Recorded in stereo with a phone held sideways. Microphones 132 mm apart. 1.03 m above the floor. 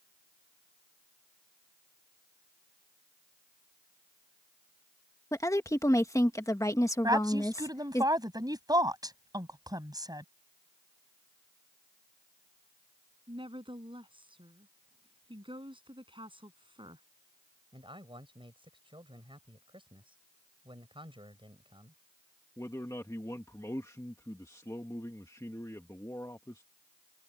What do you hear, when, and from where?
5.3 s a woman speaking: 25° left (ahead or behind)
7.0 s a woman speaking: 30° right (ahead or behind)
13.3 s a woman speaking: 40° right (ahead or behind)
17.7 s a man speaking: 40° right (ahead or behind)
22.6 s a man speaking: 25° left (ahead or behind)